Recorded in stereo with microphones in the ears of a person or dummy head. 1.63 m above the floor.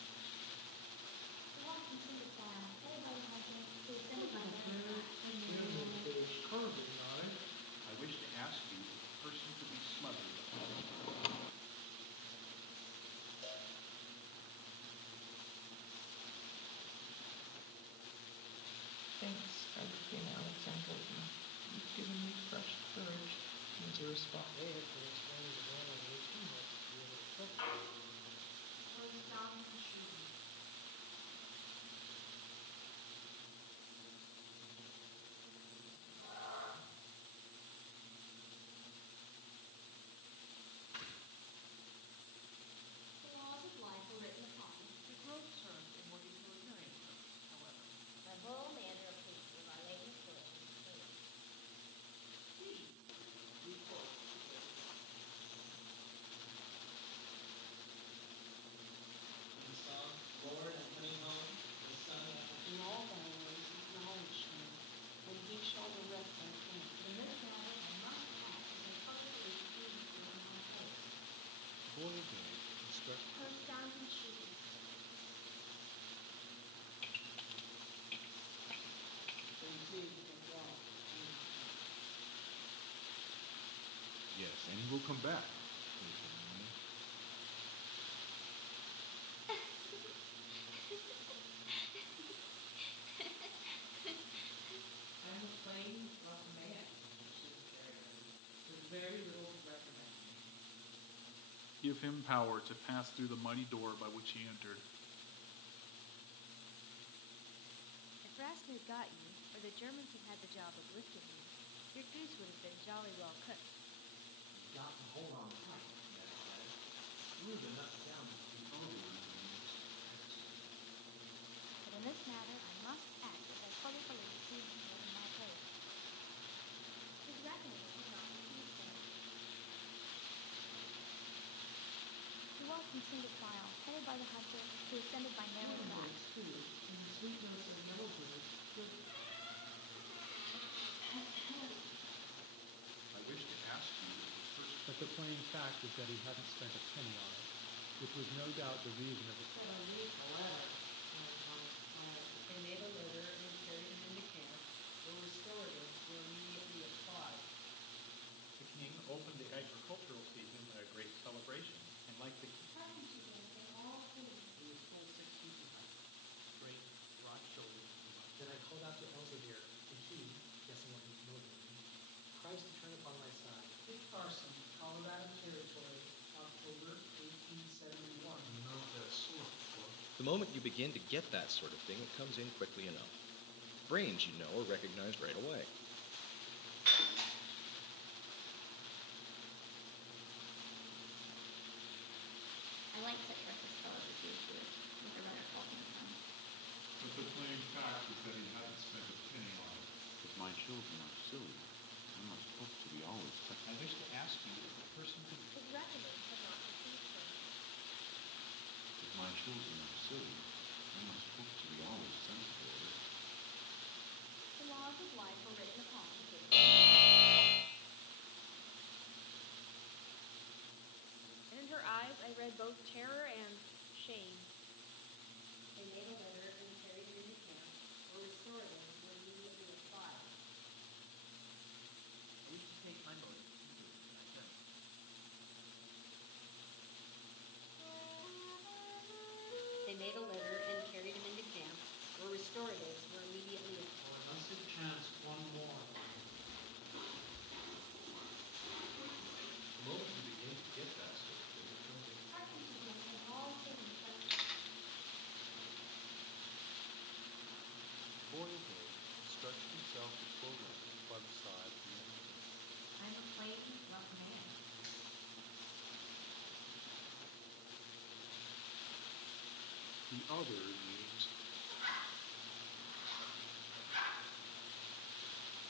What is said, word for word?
I wish to ask you if a person could be smothered. Thanks, Agrippina Alexandrovna. You've given me fresh courage and to respond. They have been explaining the family too much to be able to trust them. Going down the tree. Written upon to grow terms in order to ignorance terms, however. The whole manner of cases are laid in full and clear. Please, we quote the song, Lord, I'm coming home, the sun after. In all thy ways acknowledge him, and he shall direct thy path. The minute matter I must act as I publicly plead before my face. Boy or girl, instruct. First down and shoot. So you see, he can draw any amount of money. Yes, and he will come back, faithful animal. I'm a plain, rough man, pursued the carrier, with very little to recommend me. Give him power to pass through the mighty door by which he entered. If Raska had got you, or the Germans had had the job of lifting you, your goose would have been jolly well cooked. You've got to hold on tight, Ned said. Screw the nuts down. The other means handsome. But in this matter I must act as I fully believe he before my face. His reckoning cannot be beaten. He walked in single file, headed by the hunter, who ascended by narrow tracks. Too, and the sweet notes of yellowbirds filled. I wish to ask you if a person. But the plain fact was that he hadn't spent a penny on it, which was no doubt the reason of his. Better leave, however, I advised quietly. They made a litter and carried him into camp, where restoratives were immediately applied. The king opened the agricultural season with a great celebration, and like the king, hearken to him in all things. He was full six feet in height, straight, broad-shouldered, and muscular. Then I called out to Elzevir, and he, guessing what he'd noted in me, cries to turn upon my side. Kit Carson, Colorado Territory, October eighteen seventy-one. None of that sort, what? The moment you begin to get that sort of thing, it comes in quickly enough. Brains, you know, are recognized right away. I like such reckless fellows as you, Hewis, with a rather halting tongue. But the plain fact was that he hadn't spent a penny on it. If my children are silly, I must hope to be always such. I wish to ask you if a person could. His reckoning had not deceived him. If my children are silly, I must hope to be always sensible of it. The laws of life were written upon his. And in her eyes I read both terror and shame. They made a litter and carried him into camp, where restoratives were immediately applied. I wish to state my motive in doing what I've done. They made a litter and carried him into camp, where restoratives were immediately applied. Oh, I must have chanced one more. The moment you begin to get that sort of thing, it comes in. Hearken to him in all things, but. The boy obeyed and stretched himself at full length by the side of the emigrant. I am a plain, rough man. The other means.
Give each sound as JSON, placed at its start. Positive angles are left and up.
{"t": 1.6, "sound": "a woman speaking", "side_deg": -25, "distance_m": 6.0}
{"t": 4.2, "sound": "a woman speaking", "side_deg": -75, "distance_m": 1.3}
{"t": 5.5, "sound": "a man speaking", "side_deg": -60, "distance_m": 2.5}
{"t": 7.8, "sound": "a man speaking", "side_deg": 0, "distance_m": 2.0}
{"t": 10.5, "sound": "a bell", "side_deg": 30, "distance_m": 0.6}
{"t": 13.4, "sound": "a cowbell", "side_deg": -30, "distance_m": 4.0}
{"t": 19.2, "sound": "a woman speaking", "side_deg": 30, "distance_m": 1.4}
{"t": 24.5, "sound": "a man speaking", "side_deg": 25, "distance_m": 1.5}
{"t": 27.6, "sound": "a clunk", "side_deg": 20, "distance_m": 0.8}
{"t": 28.9, "sound": "a woman speaking", "side_deg": -85, "distance_m": 4.5}
{"t": 35.9, "sound": "a cat meowing", "side_deg": -70, "distance_m": 2.5}
{"t": 40.9, "sound": "snoring", "side_deg": -40, "distance_m": 7.5}
{"t": 43.2, "sound": "a woman speaking", "side_deg": -75, "distance_m": 3.5}
{"t": 45.1, "sound": "a woman speaking", "side_deg": -10, "distance_m": 2.5}
{"t": 48.2, "sound": "a woman speaking", "side_deg": 10, "distance_m": 2.5}
{"t": 52.6, "sound": "a woman speaking", "side_deg": -60, "distance_m": 3.5}
{"t": 59.5, "sound": "a man speaking", "side_deg": -35, "distance_m": 4.0}
{"t": 62.6, "sound": "a woman speaking", "side_deg": 5, "distance_m": 2.5}
{"t": 67.0, "sound": "a woman speaking", "side_deg": -80, "distance_m": 4.0}
{"t": 71.9, "sound": "a man speaking", "side_deg": -35, "distance_m": 0.6}
{"t": 73.3, "sound": "a woman speaking", "side_deg": -5, "distance_m": 2.5}
{"t": 77.0, "sound": "a pop", "side_deg": 5, "distance_m": 0.8}
{"t": 79.6, "sound": "a man speaking", "side_deg": -35, "distance_m": 7.0}
{"t": 84.3, "sound": "a man speaking", "side_deg": -40, "distance_m": 0.6}
{"t": 89.5, "sound": "a giggle", "side_deg": 5, "distance_m": 0.8}
{"t": 95.2, "sound": "a woman speaking", "side_deg": -50, "distance_m": 6.5}
{"t": 101.8, "sound": "a man speaking", "side_deg": 60, "distance_m": 0.7}
{"t": 108.2, "sound": "a woman speaking", "side_deg": 55, "distance_m": 0.5}
{"t": 114.5, "sound": "a man speaking", "side_deg": -50, "distance_m": 1.8}
{"t": 118.5, "sound": "a man speaking", "side_deg": -80, "distance_m": 3.5}
{"t": 121.9, "sound": "a woman speaking", "side_deg": 55, "distance_m": 0.6}
{"t": 127.3, "sound": "a woman speaking", "side_deg": -15, "distance_m": 2.0}
{"t": 132.6, "sound": "a woman speaking", "side_deg": 50, "distance_m": 0.6}
{"t": 135.6, "sound": "a woman speaking", "side_deg": -80, "distance_m": 1.5}
{"t": 139.0, "sound": "a squeak", "side_deg": -25, "distance_m": 3.5}
{"t": 141.0, "sound": "throat clearing", "side_deg": 15, "distance_m": 3.5}
{"t": 143.1, "sound": "a man speaking", "side_deg": -55, "distance_m": 1.0}
{"t": 144.9, "sound": "a man speaking", "side_deg": -15, "distance_m": 0.6}
{"t": 149.5, "sound": "a woman speaking", "side_deg": -80, "distance_m": 4.5}
{"t": 152.5, "sound": "a woman speaking", "side_deg": 5, "distance_m": 7.0}
{"t": 158.6, "sound": "a man speaking", "side_deg": 10, "distance_m": 1.4}
{"t": 162.7, "sound": "a woman speaking", "side_deg": -30, "distance_m": 8.0}
{"t": 164.6, "sound": "a man speaking", "side_deg": -65, "distance_m": 1.6}
{"t": 168.4, "sound": "a man speaking", "side_deg": -5, "distance_m": 4.0}
{"t": 173.9, "sound": "a woman speaking", "side_deg": -20, "distance_m": 6.5}
{"t": 178.4, "sound": "a man speaking", "side_deg": 5, "distance_m": 3.5}
{"t": 180.2, "sound": "a man speaking", "side_deg": 40, "distance_m": 0.5}
{"t": 186.8, "sound": "breaking glass", "side_deg": -60, "distance_m": 2.0}
{"t": 192.9, "sound": "a woman speaking", "side_deg": -45, "distance_m": 2.0}
{"t": 197.0, "sound": "a man speaking", "side_deg": -50, "distance_m": 8.0}
{"t": 200.2, "sound": "a man speaking", "side_deg": 15, "distance_m": 0.7}
{"t": 203.7, "sound": "a man speaking", "side_deg": 40, "distance_m": 1.2}
{"t": 205.6, "sound": "a woman speaking", "side_deg": 25, "distance_m": 0.8}
{"t": 209.0, "sound": "a man speaking", "side_deg": -40, "distance_m": 1.8}
{"t": 214.6, "sound": "a woman speaking", "side_deg": 0, "distance_m": 2.5}
{"t": 216.5, "sound": "a buzzer", "side_deg": 55, "distance_m": 1.0}
{"t": 221.5, "sound": "a woman speaking", "side_deg": 25, "distance_m": 0.6}
{"t": 225.8, "sound": "a woman speaking", "side_deg": -25, "distance_m": 7.0}
{"t": 232.4, "sound": "a man speaking", "side_deg": -60, "distance_m": 1.2}
{"t": 237.8, "sound": "a flute", "side_deg": 25, "distance_m": 0.8}
{"t": 239.9, "sound": "a woman speaking", "side_deg": 10, "distance_m": 1.9}
{"t": 244.0, "sound": "a man speaking", "side_deg": -55, "distance_m": 4.0}
{"t": 245.9, "sound": "footsteps", "side_deg": -40, "distance_m": 4.5}
{"t": 249.8, "sound": "a man speaking", "side_deg": -5, "distance_m": 4.0}
{"t": 252.3, "sound": "a woman speaking", "side_deg": -10, "distance_m": 8.0}
{"t": 254.2, "sound": "a camera shutter", "side_deg": -5, "distance_m": 0.9}
{"t": 258.2, "sound": "a man speaking", "side_deg": -20, "distance_m": 0.7}
{"t": 263.0, "sound": "a woman speaking", "side_deg": -50, "distance_m": 0.9}
{"t": 264.8, "sound": "a dropped coin", "side_deg": -60, "distance_m": 4.0}
{"t": 270.1, "sound": "a man speaking", "side_deg": 65, "distance_m": 0.8}
{"t": 271.7, "sound": "a zipper", "side_deg": -30, "distance_m": 3.5}